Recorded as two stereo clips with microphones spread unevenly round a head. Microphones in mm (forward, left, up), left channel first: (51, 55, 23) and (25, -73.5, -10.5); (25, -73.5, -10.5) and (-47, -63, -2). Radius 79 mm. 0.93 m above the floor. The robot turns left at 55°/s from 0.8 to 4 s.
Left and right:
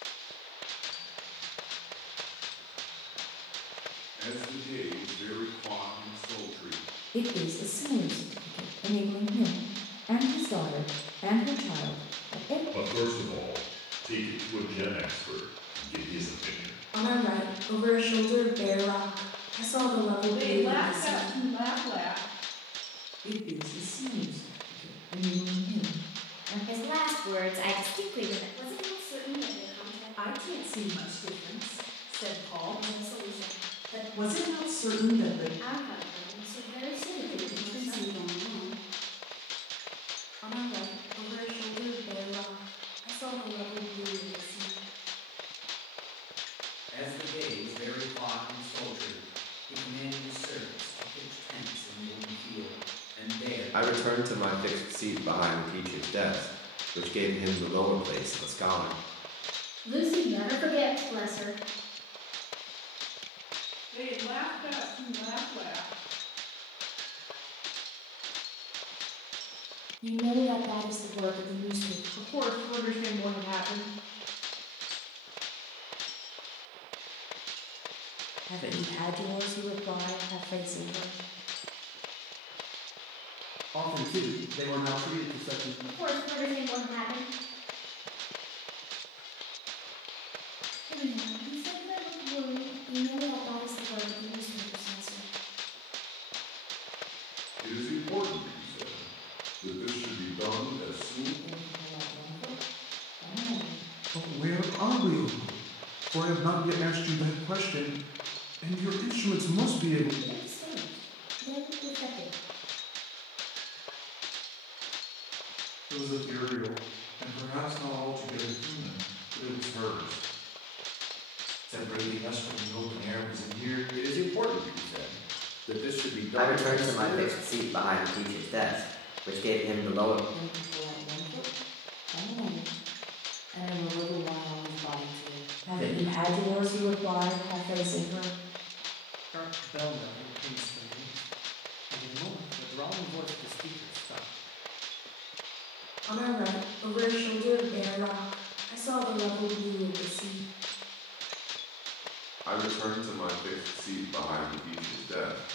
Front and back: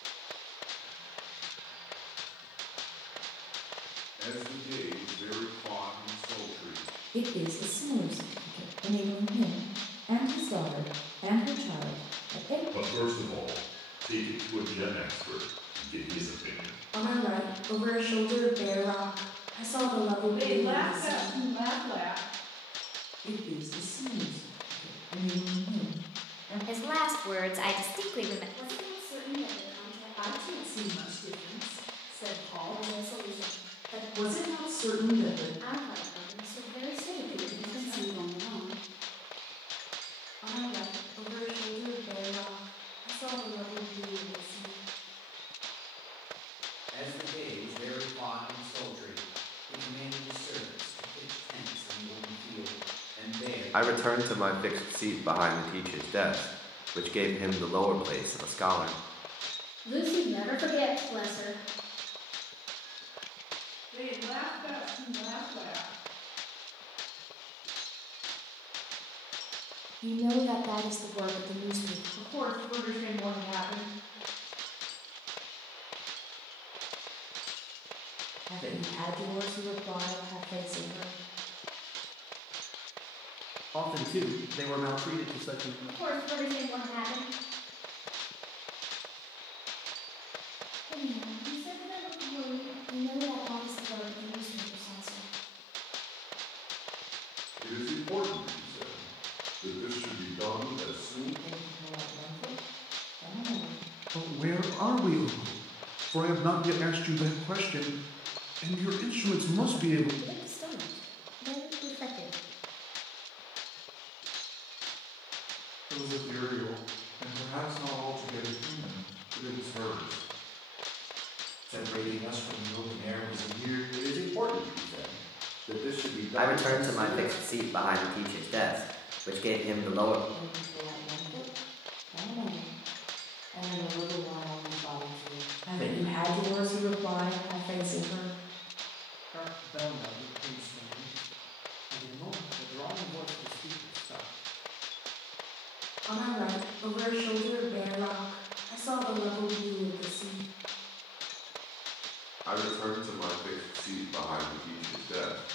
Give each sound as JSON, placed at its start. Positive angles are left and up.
{"t": 4.2, "sound": "a man speaking", "azimuth_deg": 130, "distance_m": 1.1}
{"t": 7.1, "sound": "a woman speaking", "azimuth_deg": 155, "distance_m": 0.6}
{"t": 12.7, "sound": "a man speaking", "azimuth_deg": -170, "distance_m": 1.1}
{"t": 16.9, "sound": "a woman speaking", "azimuth_deg": 70, "distance_m": 0.9}
{"t": 20.3, "sound": "a woman speaking", "azimuth_deg": 155, "distance_m": 1.0}
{"t": 23.2, "sound": "a woman speaking", "azimuth_deg": -65, "distance_m": 1.4}
{"t": 26.7, "sound": "a woman speaking", "azimuth_deg": -100, "distance_m": 0.7}
{"t": 28.6, "sound": "a woman speaking", "azimuth_deg": 150, "distance_m": 1.9}
{"t": 30.2, "sound": "a woman speaking", "azimuth_deg": 0, "distance_m": 1.0}
{"t": 32.7, "sound": "a woman speaking", "azimuth_deg": -115, "distance_m": 1.5}
{"t": 34.1, "sound": "a woman speaking", "azimuth_deg": 125, "distance_m": 1.9}
{"t": 35.6, "sound": "a woman speaking", "azimuth_deg": -15, "distance_m": 1.0}
{"t": 37.1, "sound": "a woman speaking", "azimuth_deg": 155, "distance_m": 1.2}
{"t": 40.4, "sound": "a woman speaking", "azimuth_deg": -20, "distance_m": 0.8}
{"t": 46.9, "sound": "a man speaking", "azimuth_deg": 115, "distance_m": 1.5}
{"t": 53.7, "sound": "a man speaking", "azimuth_deg": -115, "distance_m": 0.5}
{"t": 59.9, "sound": "a woman speaking", "azimuth_deg": -35, "distance_m": 1.4}
{"t": 63.9, "sound": "a woman speaking", "azimuth_deg": 125, "distance_m": 1.1}
{"t": 70.0, "sound": "a woman speaking", "azimuth_deg": -135, "distance_m": 0.6}
{"t": 72.2, "sound": "a woman speaking", "azimuth_deg": 30, "distance_m": 0.6}
{"t": 78.5, "sound": "a woman speaking", "azimuth_deg": 75, "distance_m": 0.6}
{"t": 83.7, "sound": "a man speaking", "azimuth_deg": -90, "distance_m": 0.6}
{"t": 85.8, "sound": "a woman speaking", "azimuth_deg": -5, "distance_m": 1.2}
{"t": 90.9, "sound": "a woman speaking", "azimuth_deg": 70, "distance_m": 0.9}
{"t": 92.9, "sound": "a woman speaking", "azimuth_deg": 95, "distance_m": 1.3}
{"t": 97.6, "sound": "a man speaking", "azimuth_deg": 120, "distance_m": 1.6}
{"t": 101.4, "sound": "a woman speaking", "azimuth_deg": 140, "distance_m": 1.6}
{"t": 104.1, "sound": "a man speaking", "azimuth_deg": -115, "distance_m": 0.6}
{"t": 110.2, "sound": "a woman speaking", "azimuth_deg": -105, "distance_m": 0.8}
{"t": 115.9, "sound": "a woman speaking", "azimuth_deg": 120, "distance_m": 0.9}
{"t": 121.7, "sound": "a man speaking", "azimuth_deg": 175, "distance_m": 1.8}
{"t": 123.9, "sound": "a man speaking", "azimuth_deg": 90, "distance_m": 0.7}
{"t": 126.4, "sound": "a man speaking", "azimuth_deg": -135, "distance_m": 0.6}
{"t": 130.3, "sound": "a woman speaking", "azimuth_deg": 40, "distance_m": 0.7}
{"t": 135.7, "sound": "a woman speaking", "azimuth_deg": -75, "distance_m": 1.2}
{"t": 139.3, "sound": "a man speaking", "azimuth_deg": 50, "distance_m": 0.6}
{"t": 146.1, "sound": "a woman speaking", "azimuth_deg": 125, "distance_m": 1.6}
{"t": 152.5, "sound": "a man speaking", "azimuth_deg": -25, "distance_m": 0.8}